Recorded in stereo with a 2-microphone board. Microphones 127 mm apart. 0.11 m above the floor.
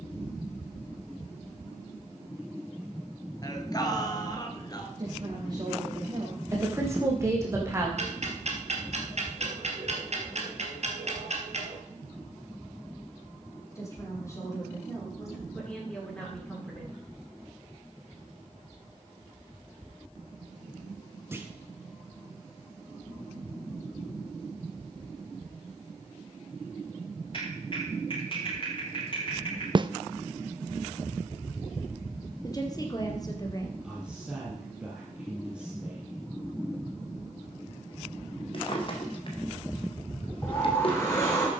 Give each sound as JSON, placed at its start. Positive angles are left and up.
{"t": 3.4, "sound": "singing", "side_deg": 30, "distance_m": 2.0}
{"t": 5.0, "sound": "a woman speaking", "side_deg": -35, "distance_m": 4.0}
{"t": 6.5, "sound": "a woman speaking", "side_deg": -20, "distance_m": 5.0}
{"t": 8.0, "sound": "ticking", "side_deg": -60, "distance_m": 3.0}
{"t": 13.8, "sound": "a woman speaking", "side_deg": 25, "distance_m": 6.5}
{"t": 15.6, "sound": "a woman speaking", "side_deg": 10, "distance_m": 7.5}
{"t": 21.3, "sound": "a clunk", "side_deg": -20, "distance_m": 2.0}
{"t": 27.3, "sound": "a clap", "side_deg": 40, "distance_m": 7.5}
{"t": 29.8, "sound": "a snare drum", "side_deg": -40, "distance_m": 0.6}
{"t": 32.4, "sound": "a woman speaking", "side_deg": 30, "distance_m": 2.5}
{"t": 33.8, "sound": "a man speaking", "side_deg": -10, "distance_m": 3.5}
{"t": 38.5, "sound": "a drawer", "side_deg": 45, "distance_m": 2.5}
{"t": 40.4, "sound": "a whoosh", "side_deg": 20, "distance_m": 5.5}